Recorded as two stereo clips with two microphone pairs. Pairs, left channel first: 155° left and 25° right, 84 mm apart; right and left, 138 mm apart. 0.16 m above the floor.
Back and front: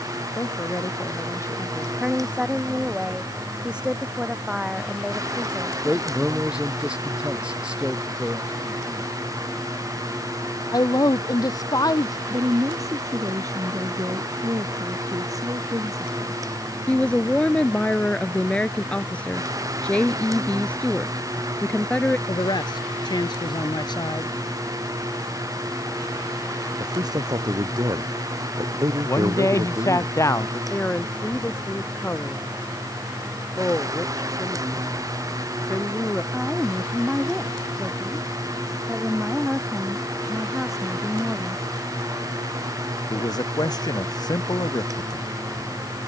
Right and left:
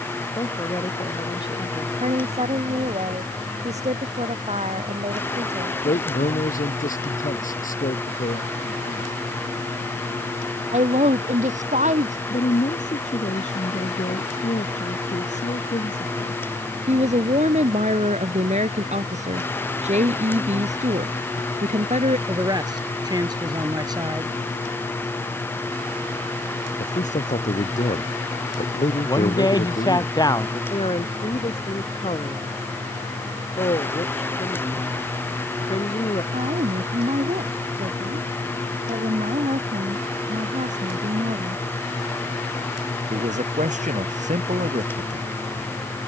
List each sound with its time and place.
0.3 s a woman speaking: 150° right
2.0 s a woman speaking: 55° left
5.8 s a man speaking: 105° right
10.7 s a woman speaking: 115° left
12.3 s a woman speaking: 70° right
16.9 s a woman speaking: 80° left
22.3 s a man speaking: 145° left
26.8 s a man speaking: 65° right
29.1 s a man speaking: 155° right
30.7 s a woman speaking: 135° right
36.3 s a woman speaking: 60° left
43.1 s a man speaking: 115° left